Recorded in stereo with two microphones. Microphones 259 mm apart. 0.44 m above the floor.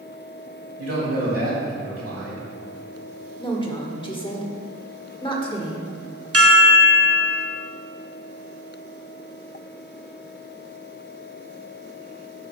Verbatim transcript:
You don't know that, he replied. No, John, she said. Not today.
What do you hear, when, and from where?
0.8 s a man speaking: 65° right (ahead or behind), 3.5 m
3.4 s a woman speaking: 20° left (ahead or behind), 1.2 m
6.3 s a chime: 60° right (ahead or behind), 1.3 m